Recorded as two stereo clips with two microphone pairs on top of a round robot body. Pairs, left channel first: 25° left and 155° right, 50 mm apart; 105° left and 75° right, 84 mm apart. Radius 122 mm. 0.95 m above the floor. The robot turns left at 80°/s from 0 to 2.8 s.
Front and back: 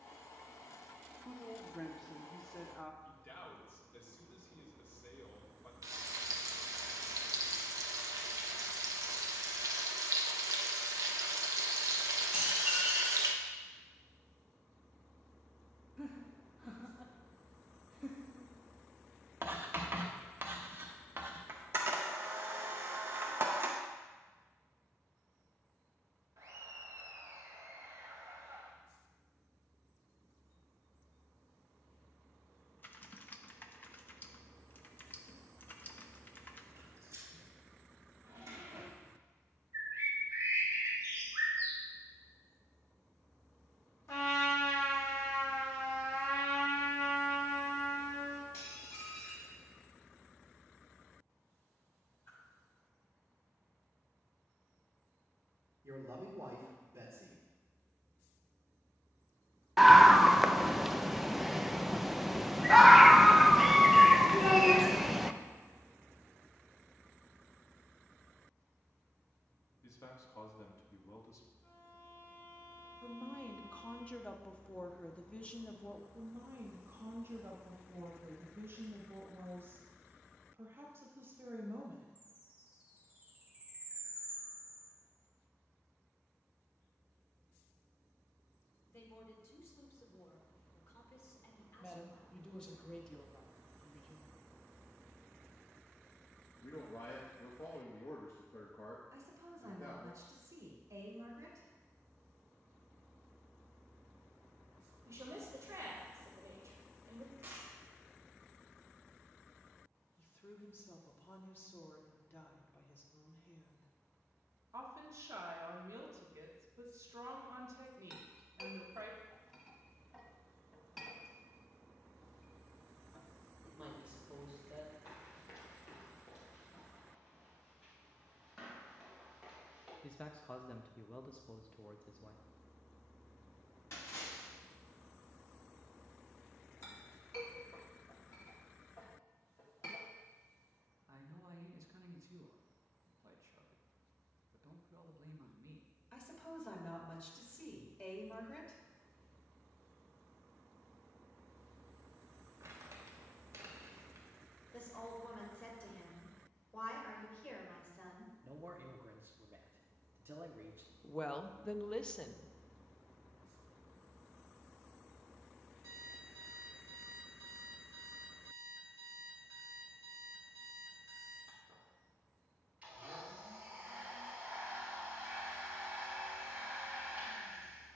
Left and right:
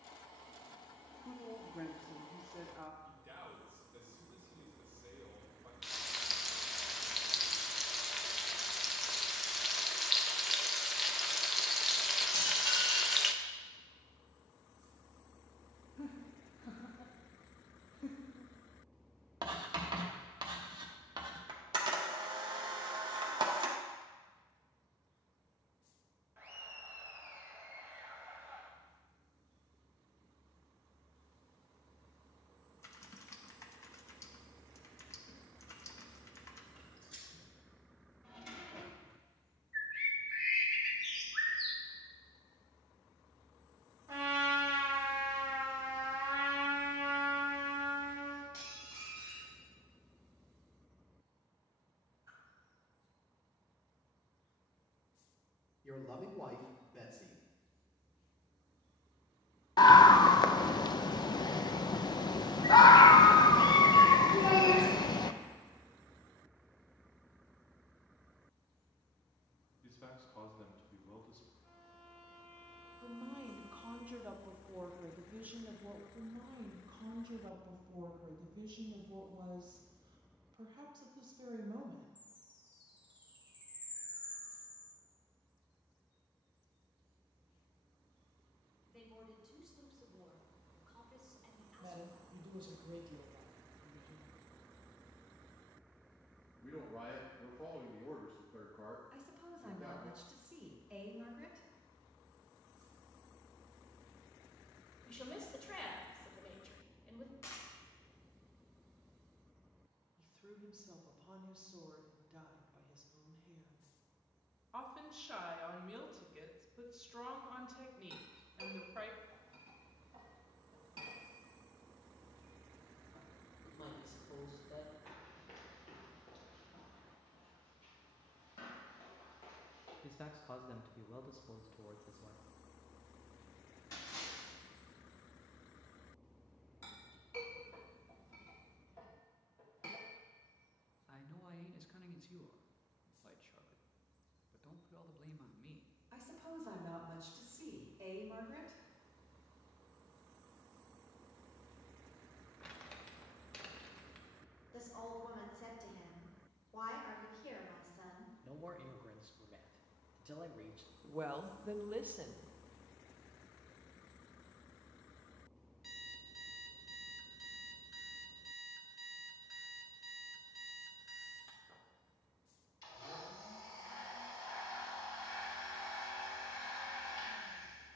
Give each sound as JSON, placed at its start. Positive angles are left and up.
{"t": 1.2, "sound": "a woman speaking", "azimuth_deg": 125, "distance_m": 0.9}
{"t": 3.0, "sound": "a man speaking", "azimuth_deg": -10, "distance_m": 1.5}
{"t": 5.8, "sound": "frying", "azimuth_deg": -165, "distance_m": 0.5}
{"t": 12.3, "sound": "dishes clattering", "azimuth_deg": 125, "distance_m": 3.0}
{"t": 16.0, "sound": "laughter", "azimuth_deg": 105, "distance_m": 0.8}
{"t": 19.4, "sound": "writing", "azimuth_deg": -110, "distance_m": 0.9}
{"t": 21.5, "sound": "a camera shutter", "azimuth_deg": -110, "distance_m": 0.6}
{"t": 26.4, "sound": "laughter", "azimuth_deg": -145, "distance_m": 0.9}
{"t": 32.8, "sound": "typing on a keyboard", "azimuth_deg": 60, "distance_m": 0.7}
{"t": 36.8, "sound": "footsteps", "azimuth_deg": -175, "distance_m": 2.5}
{"t": 38.2, "sound": "a drawer", "azimuth_deg": -155, "distance_m": 1.5}
{"t": 39.7, "sound": "a bird", "azimuth_deg": -170, "distance_m": 1.5}
{"t": 44.1, "sound": "a trumpet", "azimuth_deg": -15, "distance_m": 1.4}
{"t": 48.5, "sound": "dishes clattering", "azimuth_deg": 50, "distance_m": 3.0}
{"t": 52.3, "sound": "a whoosh", "azimuth_deg": -20, "distance_m": 2.5}
{"t": 55.8, "sound": "a man speaking", "azimuth_deg": 180, "distance_m": 1.4}
{"t": 59.8, "sound": "a scream", "azimuth_deg": 105, "distance_m": 0.5}
{"t": 64.3, "sound": "a child speaking", "azimuth_deg": 65, "distance_m": 3.5}
{"t": 69.8, "sound": "a man speaking", "azimuth_deg": 35, "distance_m": 1.3}
{"t": 71.6, "sound": "a violin", "azimuth_deg": 40, "distance_m": 3.5}
{"t": 73.0, "sound": "a woman speaking", "azimuth_deg": 0, "distance_m": 0.9}
{"t": 76.1, "sound": "a woman speaking", "azimuth_deg": -110, "distance_m": 1.2}
{"t": 82.2, "sound": "a chime", "azimuth_deg": 130, "distance_m": 1.5}
{"t": 88.9, "sound": "a woman speaking", "azimuth_deg": 15, "distance_m": 1.9}
{"t": 91.8, "sound": "a man speaking", "azimuth_deg": -45, "distance_m": 1.3}
{"t": 96.6, "sound": "a man speaking", "azimuth_deg": 30, "distance_m": 1.1}
{"t": 99.1, "sound": "a woman speaking", "azimuth_deg": -160, "distance_m": 1.7}
{"t": 105.0, "sound": "a woman speaking", "azimuth_deg": 180, "distance_m": 2.5}
{"t": 107.4, "sound": "a dropped coin", "azimuth_deg": 165, "distance_m": 0.6}
{"t": 110.2, "sound": "a woman speaking", "azimuth_deg": 5, "distance_m": 1.2}
{"t": 114.7, "sound": "a woman speaking", "azimuth_deg": -165, "distance_m": 1.2}
{"t": 118.1, "sound": "a clink", "azimuth_deg": -55, "distance_m": 1.4}
{"t": 123.6, "sound": "a woman speaking", "azimuth_deg": 130, "distance_m": 2.5}
{"t": 125.0, "sound": "running footsteps", "azimuth_deg": 25, "distance_m": 1.5}
{"t": 130.0, "sound": "a man speaking", "azimuth_deg": 50, "distance_m": 0.6}
{"t": 133.9, "sound": "a splash", "azimuth_deg": 55, "distance_m": 1.7}
{"t": 136.8, "sound": "a clink", "azimuth_deg": 45, "distance_m": 2.0}
{"t": 141.1, "sound": "a man speaking", "azimuth_deg": -175, "distance_m": 0.8}
{"t": 146.1, "sound": "a woman speaking", "azimuth_deg": -20, "distance_m": 1.8}
{"t": 152.6, "sound": "crumpling", "azimuth_deg": 180, "distance_m": 1.2}
{"t": 154.7, "sound": "a woman speaking", "azimuth_deg": 75, "distance_m": 2.0}
{"t": 158.4, "sound": "a man speaking", "azimuth_deg": -155, "distance_m": 0.8}
{"t": 161.0, "sound": "a woman speaking", "azimuth_deg": -5, "distance_m": 0.6}
{"t": 165.8, "sound": "an alarm clock", "azimuth_deg": -165, "distance_m": 1.2}
{"t": 172.8, "sound": "a blender", "azimuth_deg": 140, "distance_m": 3.0}